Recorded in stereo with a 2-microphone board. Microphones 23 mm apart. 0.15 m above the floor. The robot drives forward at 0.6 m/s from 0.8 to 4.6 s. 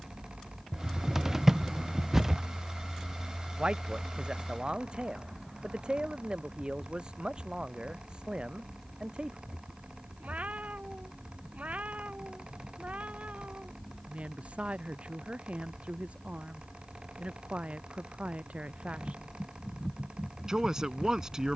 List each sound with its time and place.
0.7 s a cupboard door: 15° right (ahead or behind)
3.6 s a man speaking: 40° right (ahead or behind); by 9.4 s 35° right (ahead or behind)
10.2 s a cat meowing: 85° right
14.1 s a woman speaking: 60° right (ahead or behind)
20.5 s a man speaking: 25° right (ahead or behind)